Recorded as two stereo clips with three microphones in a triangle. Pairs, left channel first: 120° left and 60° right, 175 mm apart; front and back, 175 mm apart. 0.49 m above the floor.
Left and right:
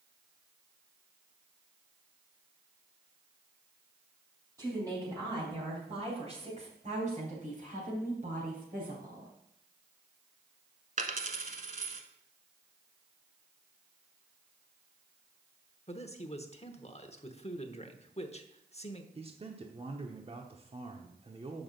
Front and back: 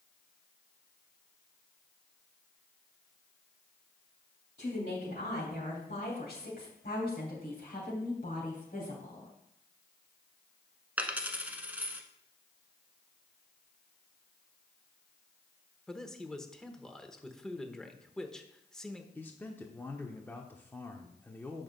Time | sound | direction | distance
4.6 | a woman speaking | 10° left | 3 m
11.0 | a dropped coin | 100° right | 1.2 m
15.9 | a man speaking | 85° left | 1.0 m
19.1 | a man speaking | 70° right | 0.8 m